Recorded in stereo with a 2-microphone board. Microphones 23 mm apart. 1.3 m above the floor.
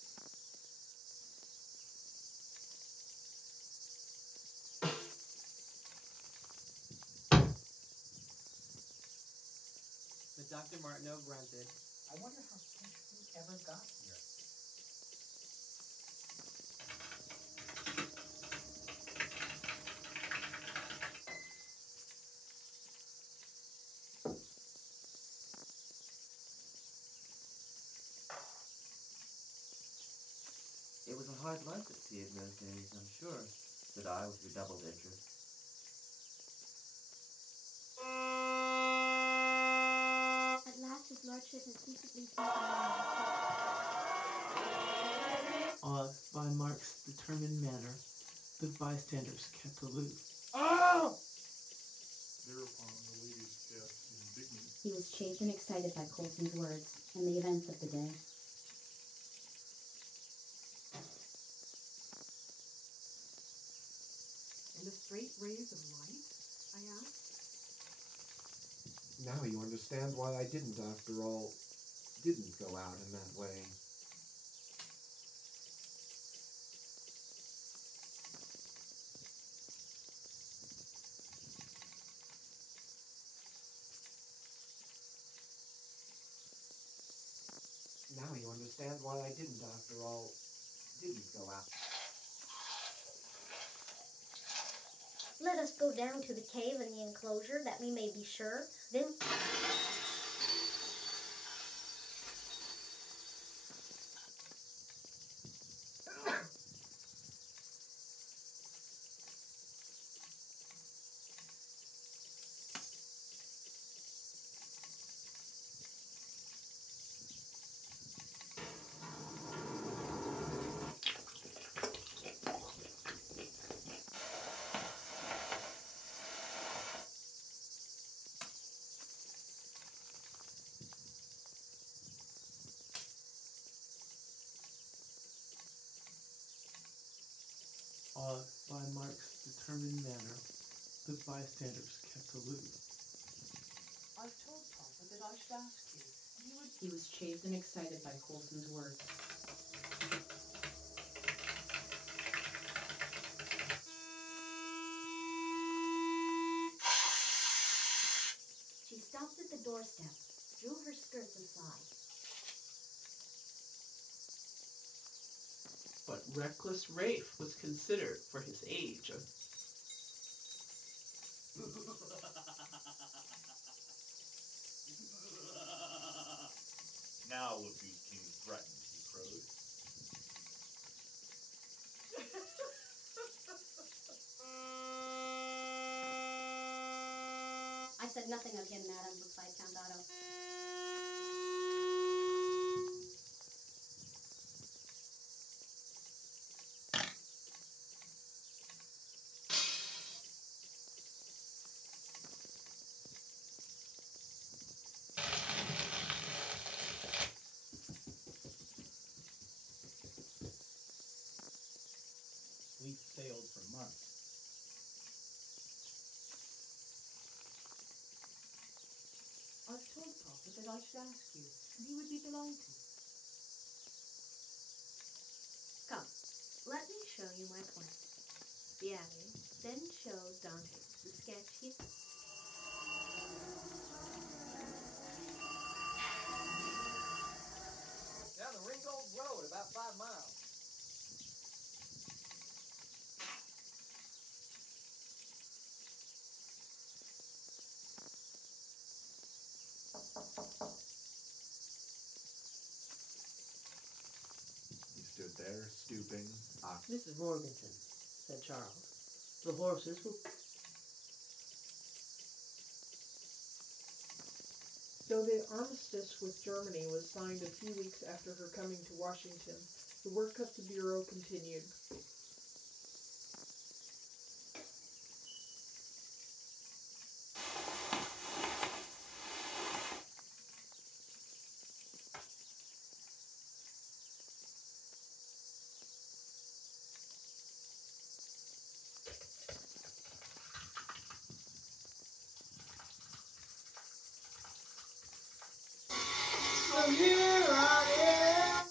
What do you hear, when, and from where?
4.8 s a snare drum: 45° left (ahead or behind), 2.5 m
7.3 s a door slam: 45° left (ahead or behind), 0.8 m
10.4 s a man speaking: 65° left (ahead or behind), 2 m
12.1 s a man speaking: 45° left (ahead or behind), 2.5 m
16.8 s typing on a keyboard: 75° left (ahead or behind), 1.3 m
21.3 s a piano: 60° left (ahead or behind), 1.2 m
24.2 s knocking: 40° left (ahead or behind), 0.6 m
28.3 s a gunshot: 30° left (ahead or behind), 1.1 m
31.1 s a man speaking: 5° left (ahead or behind), 1.2 m
38.0 s a violin: 55° left (ahead or behind), 2.5 m
40.6 s a woman speaking: 10° right (ahead or behind), 0.6 m
42.4 s singing: 45° right (ahead or behind), 0.7 m
45.8 s a woman speaking: 20° left (ahead or behind), 1.7 m
50.5 s a scream: 70° left (ahead or behind), 1.8 m
52.4 s a man speaking: 45° left (ahead or behind), 1.1 m
54.8 s a woman speaking: 65° left (ahead or behind), 0.7 m
60.9 s a microwave: 30° left (ahead or behind), 1.6 m
64.7 s a woman speaking: 80° left, 1.3 m
69.2 s a man speaking: 15° left (ahead or behind), 0.5 m
74.8 s a dropped coin: 50° left (ahead or behind), 1.6 m
88.1 s a man speaking: 70° left (ahead or behind), 1.4 m
91.7 s chewing: 25° left (ahead or behind), 1.8 m
95.4 s a woman speaking: centre (ahead or behind), 0.7 m
99.2 s dishes clattering: 40° left (ahead or behind), 1.3 m
106.1 s a sneeze: 15° right (ahead or behind), 0.7 m
112.8 s a dropped coin: centre (ahead or behind), 0.6 m
118.6 s a sliding door: 60° left (ahead or behind), 0.9 m
121.0 s chewing: centre (ahead or behind), 0.8 m
124.1 s a whoosh: 15° left (ahead or behind), 1.3 m
128.4 s a dropped coin: 30° left (ahead or behind), 1.1 m
132.9 s a dropped coin: 5° right (ahead or behind), 1.3 m
138.2 s a woman speaking: 30° left (ahead or behind), 0.7 m
144.2 s a woman speaking: 35° left (ahead or behind), 2 m
146.8 s a woman speaking: 45° left (ahead or behind), 1.7 m
149.0 s typing on a keyboard: 50° right (ahead or behind), 0.8 m
153.9 s a violin: 70° left (ahead or behind), 0.8 m
156.8 s a hiss: 60° left (ahead or behind), 2.5 m
158.8 s a woman speaking: 65° left (ahead or behind), 1.7 m
162.1 s crumpling: 70° left (ahead or behind), 1.5 m
166.1 s a woman speaking: 75° left (ahead or behind), 1.1 m
169.4 s keys jangling: 80° left, 1.4 m
171.6 s laughter: 25° left (ahead or behind), 2 m
177.2 s a man speaking: 15° left (ahead or behind), 1.2 m
182.1 s a giggle: 5° left (ahead or behind), 1.2 m
184.4 s a violin: 40° left (ahead or behind), 0.6 m
188.0 s a woman speaking: 65° left (ahead or behind), 1.3 m
190.1 s a violin: 65° left (ahead or behind), 0.9 m
196.9 s a camera shutter: 45° left (ahead or behind), 0.6 m
199.5 s breaking glass: 25° left (ahead or behind), 1.0 m
205.2 s crumpling: 55° right (ahead or behind), 0.8 m
207.7 s footsteps: 35° left (ahead or behind), 2.0 m; by 210.6 s centre (ahead or behind), 1.2 m
212.8 s a man speaking: 35° left (ahead or behind), 0.9 m
219.7 s a woman speaking: 50° left (ahead or behind), 1.6 m
225.9 s a woman speaking: 25° left (ahead or behind), 0.8 m
231.8 s a phone ringing: 55° left (ahead or behind), 1.6 m
238.4 s a man speaking: 50° left (ahead or behind), 1.9 m
243.2 s a dropped coin: 40° left (ahead or behind), 1.9 m
249.9 s knocking: 60° left (ahead or behind), 1.1 m
255.0 s a man speaking: 20° left (ahead or behind), 1.4 m
256.9 s a woman speaking: 65° left (ahead or behind), 1.2 m
260.2 s tapping: 55° left (ahead or behind), 0.6 m
265.1 s a woman speaking: 30° left (ahead or behind), 1.9 m
271.9 s a crack: 25° right (ahead or behind), 0.8 m
277.4 s a whoosh: 25° left (ahead or behind), 0.8 m
282.1 s a drawer: 35° left (ahead or behind), 2.5 m
289.1 s tearing paper: 45° left (ahead or behind), 2.5 m
295.9 s singing: 30° left (ahead or behind), 1.0 m